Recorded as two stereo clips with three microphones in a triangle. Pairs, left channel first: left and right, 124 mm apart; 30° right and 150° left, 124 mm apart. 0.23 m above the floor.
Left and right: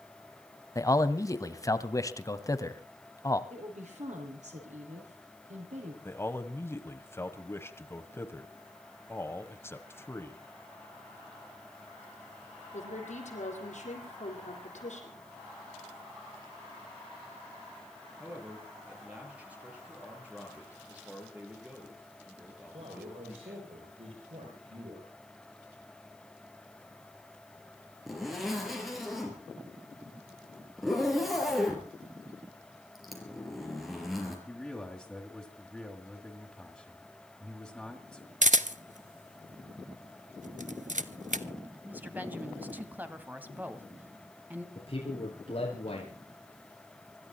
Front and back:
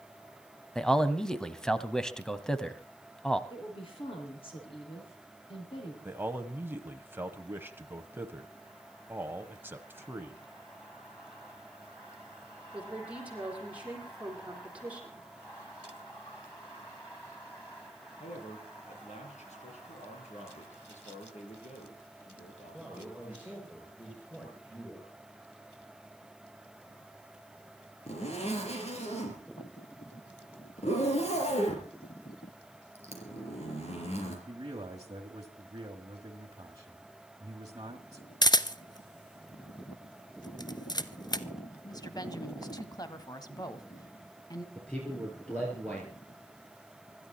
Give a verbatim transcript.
They all immediately felt a wish to go thither. All. It will be fine, said Edith, and Betty. They all immediately felt a wish to go thither. All except three. With more details, we shrink from competition. However, at last she stretched her arms round it as far as they would go. Well, they were uncertain to each point you were. He realized that it was the real living Natasha, and he was not. Mister Benjamin was too clever for us both, and the people were bled white.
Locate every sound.
0.8 s a man speaking: 50° left, 1.2 m
3.5 s a woman speaking: 75° right, 6 m
6.0 s a man speaking: 115° left, 1.1 m
12.7 s a woman speaking: 70° left, 7.5 m
18.2 s a man speaking: 15° right, 5.5 m
22.7 s a man speaking: 110° right, 6.5 m
28.1 s a zipper: straight ahead, 4.5 m
34.5 s a man speaking: 175° left, 1.7 m
38.4 s a camera shutter: 90° right, 0.7 m
41.8 s a woman speaking: 25° right, 1.3 m
44.8 s a man speaking: 50° left, 3.5 m